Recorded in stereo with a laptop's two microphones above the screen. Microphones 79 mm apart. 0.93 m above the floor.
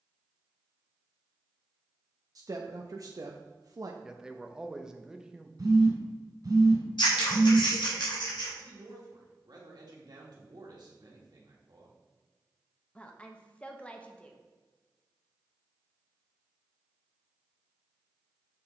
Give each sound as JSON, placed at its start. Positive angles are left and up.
{"t": 2.4, "sound": "a woman speaking", "side_deg": -50, "distance_m": 0.6}
{"t": 4.0, "sound": "a man speaking", "side_deg": -10, "distance_m": 0.8}
{"t": 5.6, "sound": "a phone buzzing", "side_deg": -50, "distance_m": 2.5}
{"t": 7.0, "sound": "scissors", "side_deg": 80, "distance_m": 2.0}
{"t": 8.6, "sound": "a man speaking", "side_deg": -60, "distance_m": 1.6}
{"t": 12.9, "sound": "a woman speaking", "side_deg": 15, "distance_m": 0.6}